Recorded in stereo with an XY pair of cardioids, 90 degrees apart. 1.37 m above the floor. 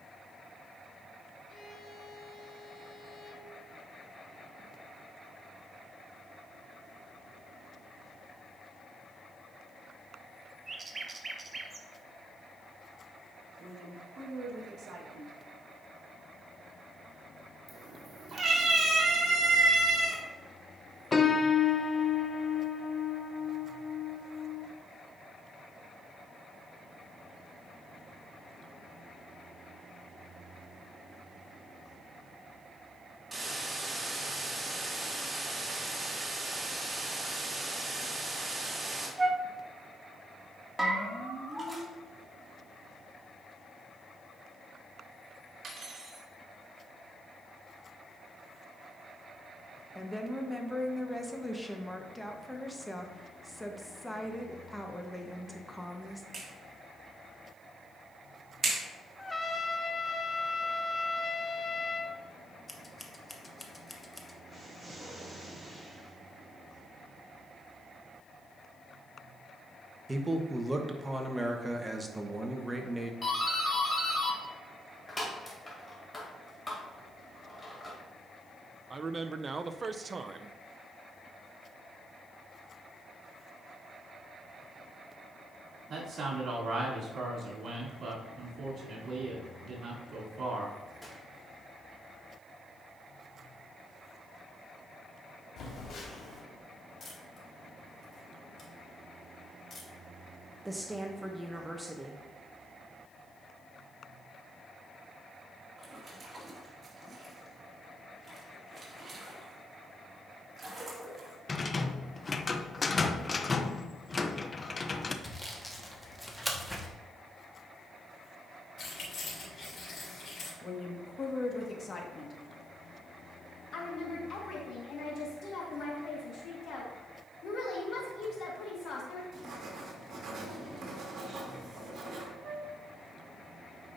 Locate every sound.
1.5 s a violin: 60° left, 1.6 m
10.7 s a bird: 35° right, 1.0 m
13.6 s a woman speaking: 65° right, 1.6 m
17.7 s a cat meowing: 55° right, 1.9 m
21.1 s a piano: 30° left, 0.9 m
33.3 s a hiss: 30° right, 2 m
39.2 s a flute: 20° right, 0.6 m
40.8 s a bell: 10° right, 2.5 m
45.6 s cutlery clinking: 65° right, 1.7 m
50.0 s a woman speaking: 5° left, 1.2 m
56.3 s a clap: 35° right, 2.5 m
59.2 s a trumpet: 25° left, 0.8 m
62.7 s scissors: 15° left, 1.1 m
64.5 s an explosion: 20° right, 3 m
70.1 s a man speaking: 20° right, 1.1 m
73.2 s a doorbell: 25° left, 2.5 m
78.9 s a man speaking: 35° right, 0.6 m
85.9 s a man speaking: 60° right, 3 m
91.0 s a gunshot: 10° left, 2.5 m
95.6 s a phone buzzing: 65° left, 2.5 m
97.0 s a camera shutter: 50° left, 3 m
100.7 s a woman speaking: 15° right, 0.8 m
105.8 s a splash: 35° right, 2.5 m
111.5 s a rattle: 35° left, 0.6 m
115.2 s sawing: 5° left, 1.4 m
118.8 s keys jangling: 60° left, 3 m
120.6 s a woman speaking: 45° left, 1.7 m
123.7 s a woman speaking: 65° left, 1.7 m
129.3 s writing: 60° right, 1.9 m
132.4 s a flute: 50° right, 1.4 m